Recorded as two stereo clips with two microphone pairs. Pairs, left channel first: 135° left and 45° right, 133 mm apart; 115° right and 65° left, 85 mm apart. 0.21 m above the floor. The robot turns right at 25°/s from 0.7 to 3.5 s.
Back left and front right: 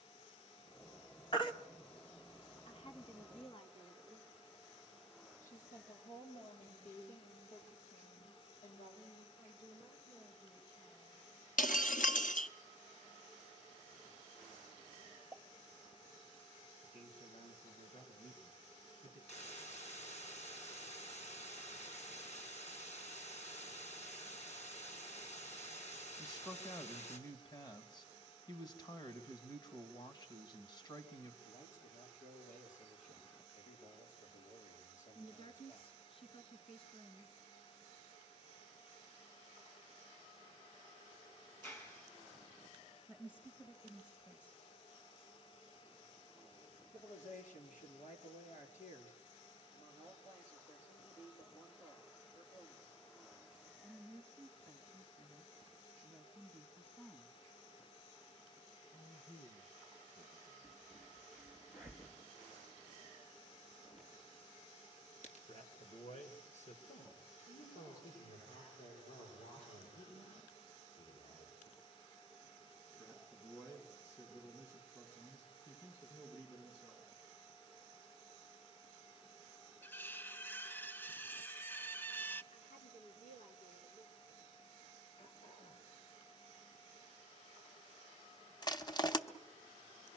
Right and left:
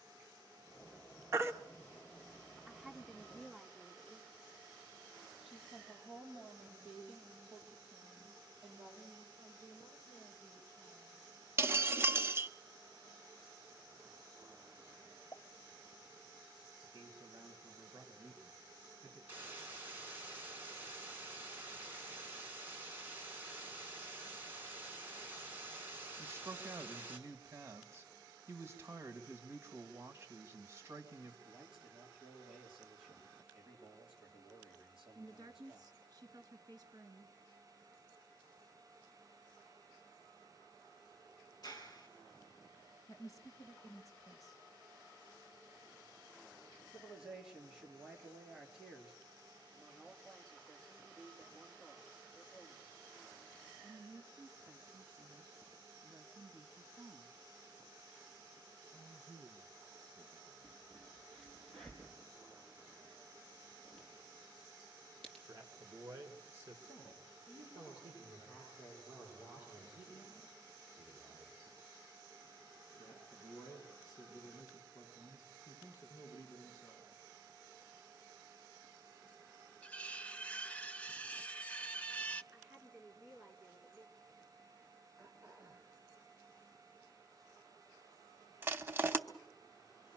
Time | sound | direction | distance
1.3 | a baby crying | 100° left | 1.4 m
2.7 | a woman speaking | 140° left | 2.5 m
5.4 | a woman speaking | 145° left | 8.5 m
9.4 | a woman speaking | 170° right | 7.5 m
11.6 | breaking glass | 125° left | 0.9 m
15.3 | a pop | 120° right | 0.7 m
16.8 | a man speaking | 110° left | 3.5 m
19.3 | a hiss | 125° left | 2.5 m
26.2 | a man speaking | 100° left | 1.7 m
31.4 | a man speaking | 145° left | 5 m
35.1 | a woman speaking | 100° left | 2.5 m
41.6 | a clap | 155° right | 4.5 m
43.1 | a woman speaking | 155° right | 2.5 m
46.9 | a man speaking | 145° left | 4 m
49.7 | a man speaking | 160° left | 9.5 m
53.8 | a woman speaking | 65° left | 1.3 m
58.9 | a man speaking | 105° left | 4 m
60.6 | a crack | 160° left | 4.5 m
65.5 | a man speaking | 120° left | 2.5 m
66.9 | a man speaking | 135° left | 9.5 m
73.0 | a man speaking | 160° right | 9 m
79.8 | cutlery clinking | 170° right | 0.6 m
82.5 | a woman speaking | 135° left | 4 m
85.2 | throat clearing | 130° left | 7.5 m
88.6 | crushing | 105° left | 0.9 m